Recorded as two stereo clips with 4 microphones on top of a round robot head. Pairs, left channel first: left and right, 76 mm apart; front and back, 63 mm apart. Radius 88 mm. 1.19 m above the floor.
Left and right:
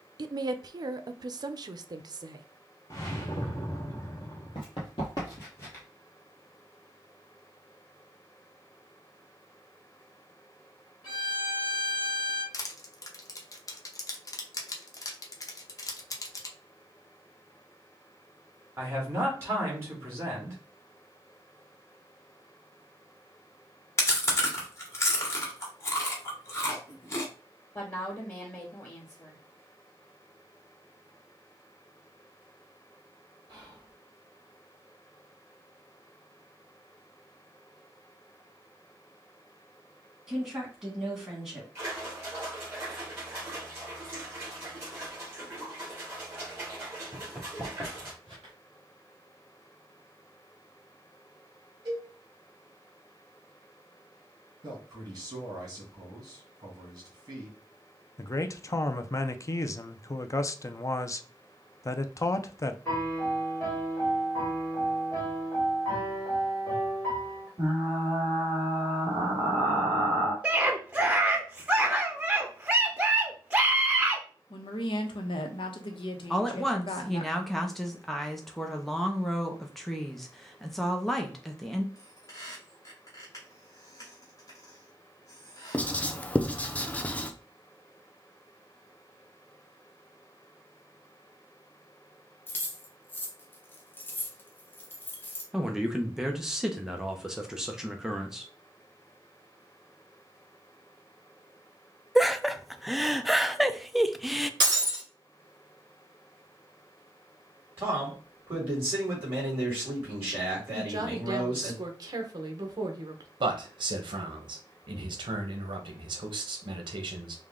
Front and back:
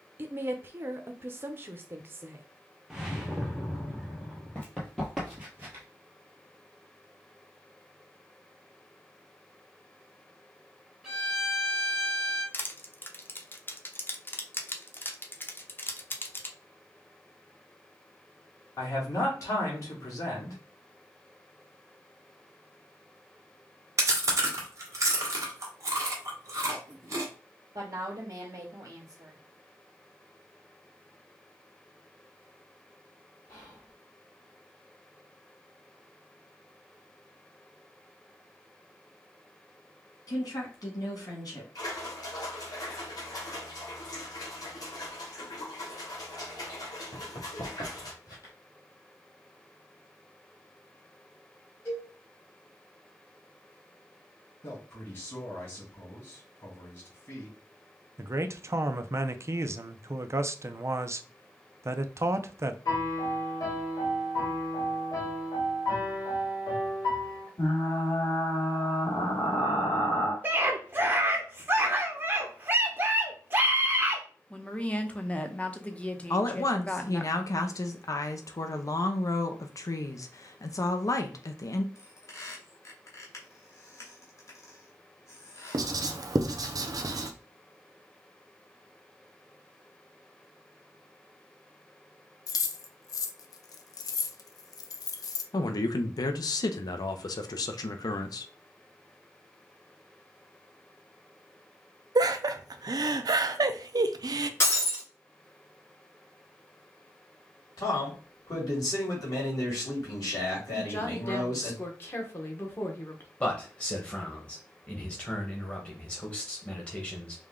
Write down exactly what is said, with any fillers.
It may appear a presumptuous thing to say. I have not time to present. But now the man made no answer. Contracted no friendship. Felt pretty sore, I suppose, over his defeat. The great charm of Manichaeism to Augustine was that it taught that when Marie Antoinette mounted the guillotine, all at once he now cast his eyes toward a long row of trees and saw a light at the end. I wonder you can bear to sit in that office after such an occurrence. Tom, who had been sitting with the men in their sleeping shack that Johnny evening, rose and scored carefully before he replied. But, said Franz, in his turn interrupting his host's meditations,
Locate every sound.
0.2 s a woman speaking: 125° right, 0.5 m
2.9 s a whoosh: 105° left, 0.6 m
4.5 s running footsteps: 65° left, 1.5 m; by 5.8 s 145° left, 1.4 m
11.0 s a violin: 100° left, 1.5 m
12.5 s crushing: 50° left, 0.9 m
18.8 s a man speaking: 35° right, 2 m
24.0 s chewing: 140° left, 1.3 m
27.8 s a woman speaking: 150° left, 1.5 m
33.5 s whispering: 40° right, 3 m
40.3 s a woman speaking: 10° right, 2 m
41.8 s a splash: 30° right, 2.5 m
47.1 s running footsteps: 20° right, 2.5 m; by 48.5 s 5° left, 1.6 m
51.9 s a cowbell: 55° right, 3 m
54.6 s a man speaking: 55° right, 2.5 m
58.2 s a man speaking: 135° left, 0.5 m
62.9 s a piano: 15° left, 1.3 m
67.6 s frying: 45° right, 1.4 m
70.4 s a scream: 150° right, 0.7 m
74.5 s a woman speaking: 70° left, 0.8 m
76.3 s a woman speaking: straight ahead, 0.6 m
82.0 s a squeak: 30° left, 1.0 m
85.7 s writing: 160° left, 0.6 m
92.5 s keys jangling: 20° left, 0.5 m
95.5 s a man speaking: 10° right, 0.5 m
102.2 s laughter: straight behind, 0.5 m
104.6 s breaking glass: 55° right, 3 m
107.8 s a man speaking: 30° right, 3 m
110.7 s a woman speaking: 55° right, 1.0 m
113.4 s a man speaking: 75° right, 1.0 m